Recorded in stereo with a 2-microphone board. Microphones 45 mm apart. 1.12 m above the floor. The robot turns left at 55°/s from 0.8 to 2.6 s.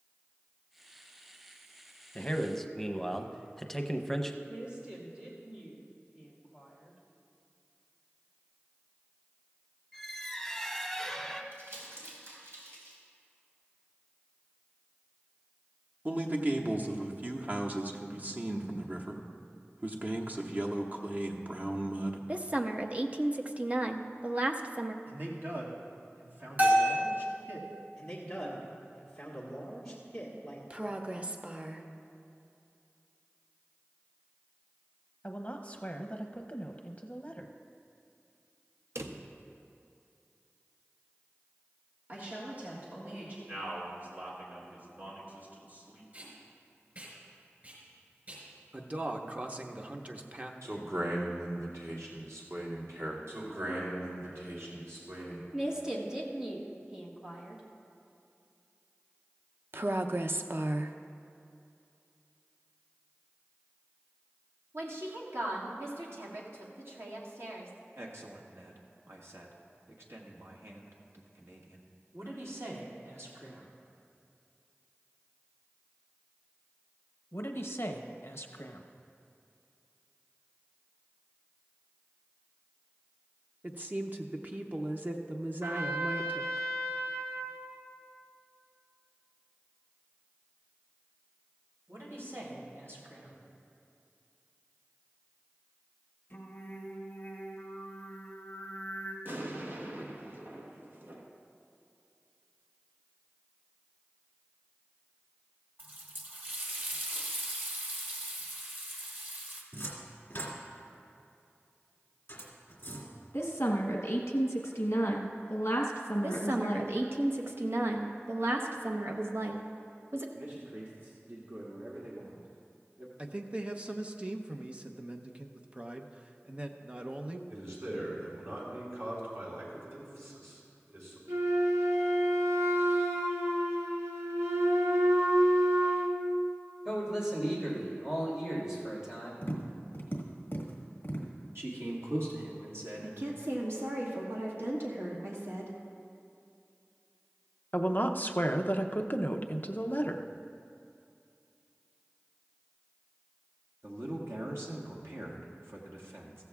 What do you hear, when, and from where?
2.1 s a man speaking: 30° left (ahead or behind), 0.7 m; by 4.3 s 5° left (ahead or behind), 0.7 m
4.5 s a woman speaking: 20° right (ahead or behind), 3.5 m
9.9 s a squeak: 5° left (ahead or behind), 0.9 m
11.5 s crumpling: 75° right (ahead or behind), 4 m
16.1 s a man speaking: 40° right (ahead or behind), 0.9 m
22.3 s a woman speaking: 30° right (ahead or behind), 0.6 m
25.1 s a man speaking: 50° right (ahead or behind), 2.0 m
26.6 s a bell: 35° right (ahead or behind), 2 m
27.9 s a man speaking: 15° left (ahead or behind), 1.6 m
30.7 s a woman speaking: 30° right (ahead or behind), 0.9 m
35.2 s a woman speaking: 25° left (ahead or behind), 0.6 m
39.0 s a drawer: 75° right (ahead or behind), 0.8 m
42.1 s a woman speaking: 40° right (ahead or behind), 1.6 m
43.5 s a man speaking: 40° right (ahead or behind), 3.5 m
46.1 s tape being pulled: 40° right (ahead or behind), 4.5 m
48.7 s a man speaking: 30° right (ahead or behind), 0.8 m
50.6 s a man speaking: 75° right (ahead or behind), 2.5 m
53.3 s a man speaking: 80° right, 3.5 m
55.5 s a woman speaking: 15° right (ahead or behind), 1.6 m
59.7 s a woman speaking: 55° right (ahead or behind), 0.6 m
64.7 s a woman speaking: 70° right (ahead or behind), 2 m
68.0 s a man speaking: 80° right, 1.7 m
72.1 s a man speaking: 85° right, 2.5 m
77.3 s a man speaking: 60° left (ahead or behind), 1.0 m
83.6 s a woman speaking: 40° right (ahead or behind), 0.6 m
85.6 s a trumpet: 75° right (ahead or behind), 0.9 m
91.9 s a man speaking: 70° right (ahead or behind), 3 m
96.3 s singing: 40° left (ahead or behind), 1.7 m
99.2 s an explosion: 50° right (ahead or behind), 1.1 m
105.8 s a running tap: 45° right (ahead or behind), 1.5 m
109.7 s a cupboard door: 50° left (ahead or behind), 2.5 m
113.3 s a woman speaking: 75° left (ahead or behind), 1.0 m
116.2 s a woman speaking: 60° right (ahead or behind), 0.9 m
120.3 s a man speaking: 60° right (ahead or behind), 1.3 m
123.2 s a man speaking: 25° right (ahead or behind), 0.8 m
127.5 s a man speaking: 70° right (ahead or behind), 4.5 m
131.3 s a flute: 80° right, 1.2 m
136.8 s a man speaking: 15° right (ahead or behind), 3.5 m
139.4 s tapping: 50° left (ahead or behind), 1.5 m
141.6 s a man speaking: 75° right (ahead or behind), 2 m
143.0 s a woman speaking: 70° right (ahead or behind), 1.7 m
147.7 s a woman speaking: 40° left (ahead or behind), 0.6 m
153.8 s a man speaking: 70° right (ahead or behind), 1.3 m